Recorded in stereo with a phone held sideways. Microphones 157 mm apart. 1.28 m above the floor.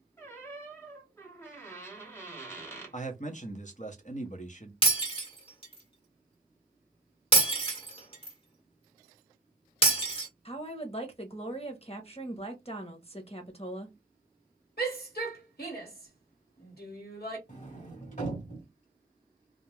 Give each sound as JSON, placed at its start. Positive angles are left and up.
{"t": 0.2, "sound": "a squeak", "side_deg": 15, "distance_m": 0.8}
{"t": 2.9, "sound": "a man speaking", "side_deg": 50, "distance_m": 0.7}
{"t": 4.8, "sound": "breaking glass", "side_deg": 35, "distance_m": 1.2}
{"t": 10.4, "sound": "a woman speaking", "side_deg": 40, "distance_m": 0.8}
{"t": 14.8, "sound": "a shout", "side_deg": 80, "distance_m": 1.4}
{"t": 17.5, "sound": "a sliding door", "side_deg": 50, "distance_m": 1.2}